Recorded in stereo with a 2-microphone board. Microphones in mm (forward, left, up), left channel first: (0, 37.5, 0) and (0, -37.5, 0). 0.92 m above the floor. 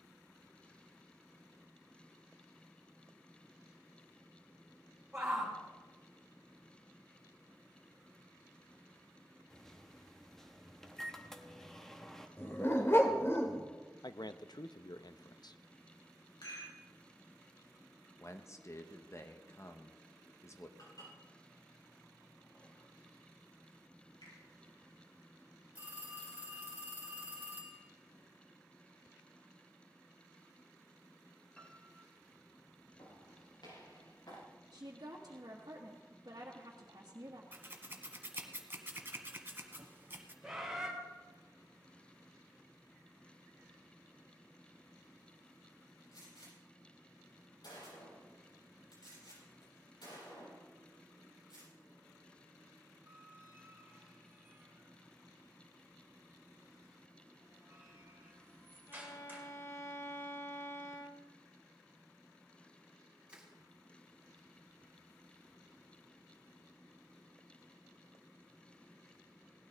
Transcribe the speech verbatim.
Wow! I grant the truth of your inference. Whence did they come, is what... She had gone to her apartment, but I don't have to pass near that.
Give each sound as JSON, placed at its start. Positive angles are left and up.
{"t": 5.1, "sound": "a shout", "side_deg": -10, "distance_m": 2.5}
{"t": 9.5, "sound": "a microwave", "side_deg": 5, "distance_m": 1.0}
{"t": 12.4, "sound": "a dog barking", "side_deg": 35, "distance_m": 1.5}
{"t": 14.0, "sound": "a man speaking", "side_deg": 70, "distance_m": 0.6}
{"t": 16.4, "sound": "a rattle", "side_deg": 65, "distance_m": 4.5}
{"t": 18.2, "sound": "a man speaking", "side_deg": 40, "distance_m": 1.0}
{"t": 20.8, "sound": "dishes clattering", "side_deg": 60, "distance_m": 6.5}
{"t": 24.2, "sound": "a finger snap", "side_deg": 75, "distance_m": 5.0}
{"t": 25.8, "sound": "a phone ringing", "side_deg": -20, "distance_m": 2.5}
{"t": 31.6, "sound": "a piano", "side_deg": 15, "distance_m": 3.0}
{"t": 33.0, "sound": "footsteps", "side_deg": 80, "distance_m": 7.5}
{"t": 34.7, "sound": "a woman speaking", "side_deg": -65, "distance_m": 1.7}
{"t": 37.5, "sound": "scissors", "side_deg": -30, "distance_m": 1.5}
{"t": 40.4, "sound": "a bird", "side_deg": -5, "distance_m": 3.0}
{"t": 46.1, "sound": "a gunshot", "side_deg": 75, "distance_m": 7.0}
{"t": 53.1, "sound": "a squeak", "side_deg": -25, "distance_m": 2.5}
{"t": 58.9, "sound": "a violin", "side_deg": 40, "distance_m": 0.9}
{"t": 63.3, "sound": "crushing", "side_deg": -15, "distance_m": 3.0}